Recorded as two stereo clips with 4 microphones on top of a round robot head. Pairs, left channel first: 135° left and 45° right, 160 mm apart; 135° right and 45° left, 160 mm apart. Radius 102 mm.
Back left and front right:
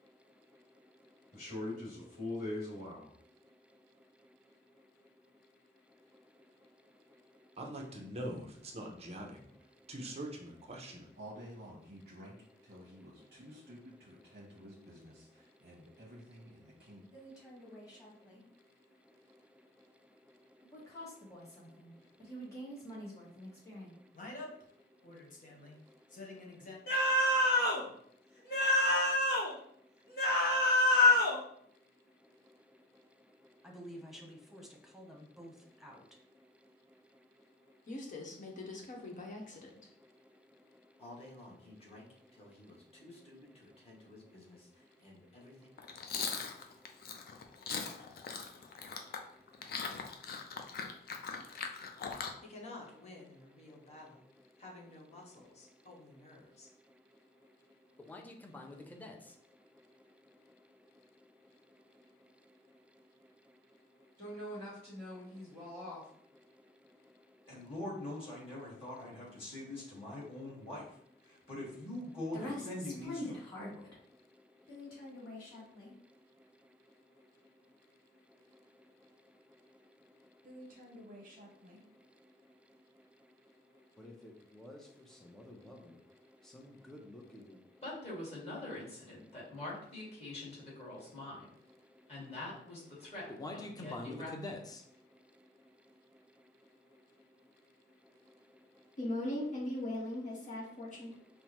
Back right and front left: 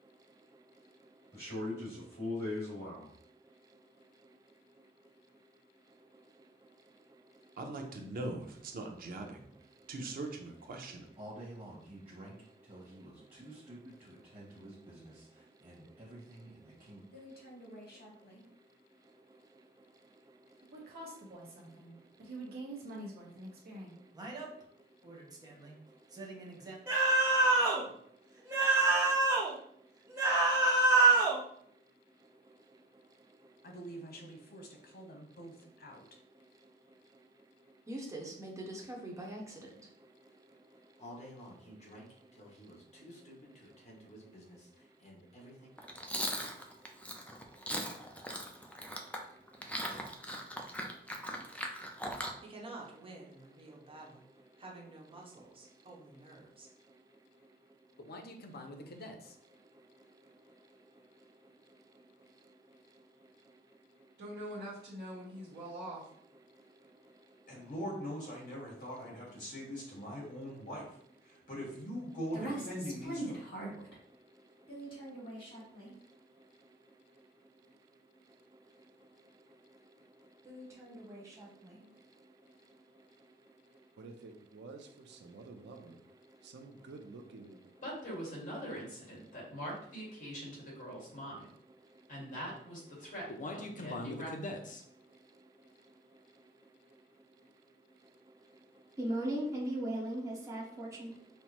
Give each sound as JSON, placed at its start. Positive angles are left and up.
{"t": 1.3, "sound": "a man speaking", "azimuth_deg": 170, "distance_m": 2.0}
{"t": 7.6, "sound": "a man speaking", "azimuth_deg": 10, "distance_m": 0.6}
{"t": 11.2, "sound": "a man speaking", "azimuth_deg": -10, "distance_m": 0.9}
{"t": 17.1, "sound": "a woman speaking", "azimuth_deg": -155, "distance_m": 1.5}
{"t": 20.6, "sound": "a woman speaking", "azimuth_deg": 65, "distance_m": 1.4}
{"t": 24.1, "sound": "a man speaking", "azimuth_deg": 105, "distance_m": 1.2}
{"t": 26.9, "sound": "a scream", "azimuth_deg": 120, "distance_m": 0.9}
{"t": 33.6, "sound": "a woman speaking", "azimuth_deg": -130, "distance_m": 0.9}
{"t": 37.9, "sound": "a woman speaking", "azimuth_deg": 110, "distance_m": 1.0}
{"t": 41.0, "sound": "a man speaking", "azimuth_deg": -175, "distance_m": 1.4}
{"t": 45.8, "sound": "chewing", "azimuth_deg": 140, "distance_m": 0.5}
{"t": 52.4, "sound": "a woman speaking", "azimuth_deg": 95, "distance_m": 1.0}
{"t": 58.0, "sound": "a man speaking", "azimuth_deg": -145, "distance_m": 0.6}
{"t": 64.2, "sound": "a woman speaking", "azimuth_deg": 60, "distance_m": 1.5}
{"t": 67.5, "sound": "a man speaking", "azimuth_deg": -170, "distance_m": 2.0}
{"t": 72.3, "sound": "a woman speaking", "azimuth_deg": -160, "distance_m": 2.5}
{"t": 74.7, "sound": "a woman speaking", "azimuth_deg": 165, "distance_m": 2.5}
{"t": 80.4, "sound": "a woman speaking", "azimuth_deg": -25, "distance_m": 0.8}
{"t": 84.0, "sound": "a man speaking", "azimuth_deg": 50, "distance_m": 0.5}
{"t": 87.8, "sound": "a woman speaking", "azimuth_deg": -175, "distance_m": 1.9}
{"t": 93.3, "sound": "a man speaking", "azimuth_deg": -160, "distance_m": 0.5}
{"t": 99.0, "sound": "a woman speaking", "azimuth_deg": 110, "distance_m": 1.0}